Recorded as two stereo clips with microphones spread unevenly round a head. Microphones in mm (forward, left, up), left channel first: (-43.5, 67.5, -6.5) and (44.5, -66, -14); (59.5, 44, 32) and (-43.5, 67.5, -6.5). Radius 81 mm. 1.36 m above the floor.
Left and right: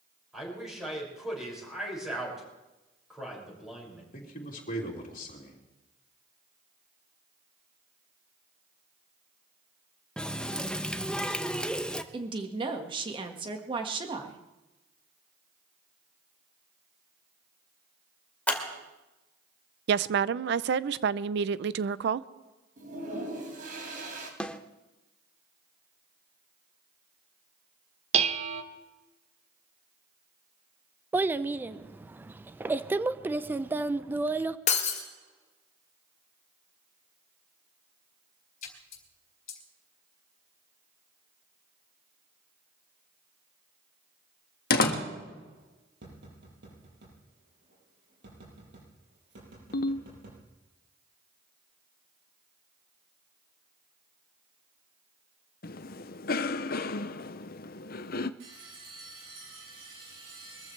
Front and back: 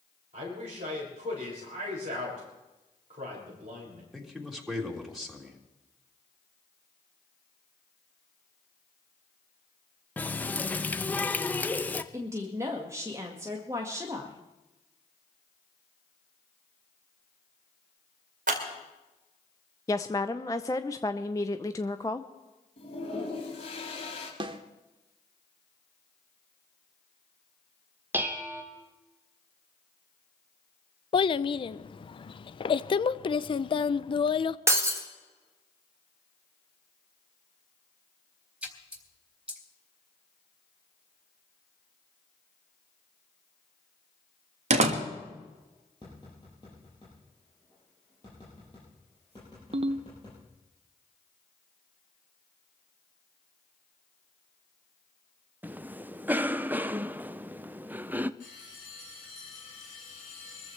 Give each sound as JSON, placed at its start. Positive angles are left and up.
{"t": 0.3, "sound": "a man speaking", "azimuth_deg": -145, "distance_m": 6.0}
{"t": 4.1, "sound": "a man speaking", "azimuth_deg": 80, "distance_m": 3.5}
{"t": 10.2, "sound": "a running tap", "azimuth_deg": 40, "distance_m": 0.7}
{"t": 12.1, "sound": "a woman speaking", "azimuth_deg": -120, "distance_m": 1.7}
{"t": 18.5, "sound": "scissors", "azimuth_deg": -155, "distance_m": 2.5}
{"t": 19.9, "sound": "a woman speaking", "azimuth_deg": -80, "distance_m": 0.5}
{"t": 22.8, "sound": "a toilet flushing", "azimuth_deg": -15, "distance_m": 3.0}
{"t": 24.4, "sound": "a snare drum", "azimuth_deg": -175, "distance_m": 1.0}
{"t": 28.1, "sound": "dishes clattering", "azimuth_deg": -105, "distance_m": 0.7}
{"t": 31.1, "sound": "a child speaking", "azimuth_deg": 25, "distance_m": 0.6}
{"t": 34.7, "sound": "breaking glass", "azimuth_deg": 90, "distance_m": 2.0}
{"t": 38.6, "sound": "a splash", "azimuth_deg": 80, "distance_m": 4.0}
{"t": 44.7, "sound": "a door slam", "azimuth_deg": 155, "distance_m": 1.8}
{"t": 46.0, "sound": "tapping", "azimuth_deg": -75, "distance_m": 7.5}
{"t": 49.7, "sound": "a ringtone", "azimuth_deg": 130, "distance_m": 0.6}
{"t": 55.6, "sound": "a cough", "azimuth_deg": 90, "distance_m": 0.6}
{"t": 58.4, "sound": "a bell", "azimuth_deg": -55, "distance_m": 8.0}